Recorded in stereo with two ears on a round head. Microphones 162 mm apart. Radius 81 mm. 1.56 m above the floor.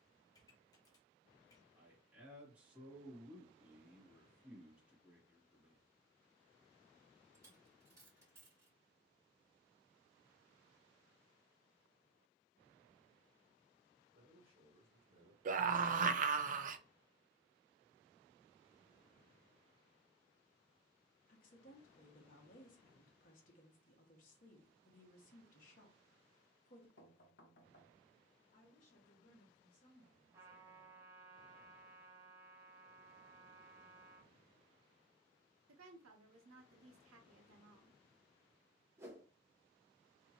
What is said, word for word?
I absolutely refuse to break your permit. Ah! Accidentally, the valet's hand pressed against the other's sleeve when he received a shock. For the I wish I could learn it from someone. The grandfather was not the least happy of them all.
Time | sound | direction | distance
0.3 | a pop | 20° left (ahead or behind) | 0.9 m
1.8 | a man speaking | 10° right (ahead or behind) | 2 m
7.3 | a dropped coin | 20° right (ahead or behind) | 2.5 m
14.1 | a man speaking | 30° right (ahead or behind) | 1.6 m
15.4 | a scream | 45° right (ahead or behind) | 0.6 m
21.3 | a woman speaking | 45° left (ahead or behind) | 1.0 m
27.0 | knocking | 65° left (ahead or behind) | 0.8 m
28.5 | a woman speaking | 45° left (ahead or behind) | 1.3 m
30.3 | a trumpet | 15° right (ahead or behind) | 2.5 m
35.7 | a woman speaking | 85° right | 1.0 m
39.0 | a whoosh | 15° right (ahead or behind) | 0.9 m